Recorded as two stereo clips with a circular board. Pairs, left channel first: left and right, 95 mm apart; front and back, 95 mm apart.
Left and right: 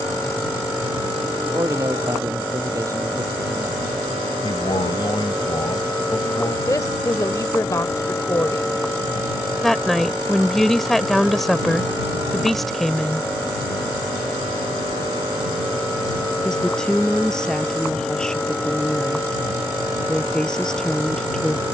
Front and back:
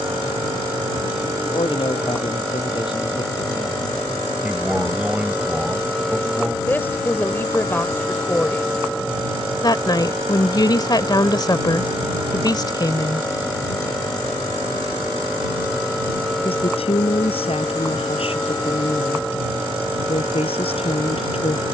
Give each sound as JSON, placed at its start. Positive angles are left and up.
{"t": 1.4, "sound": "a man speaking", "azimuth_deg": -35}
{"t": 4.4, "sound": "a man speaking", "azimuth_deg": 105}
{"t": 6.7, "sound": "a woman speaking", "azimuth_deg": 55}
{"t": 9.6, "sound": "a woman speaking", "azimuth_deg": 5}
{"t": 16.4, "sound": "a woman speaking", "azimuth_deg": 5}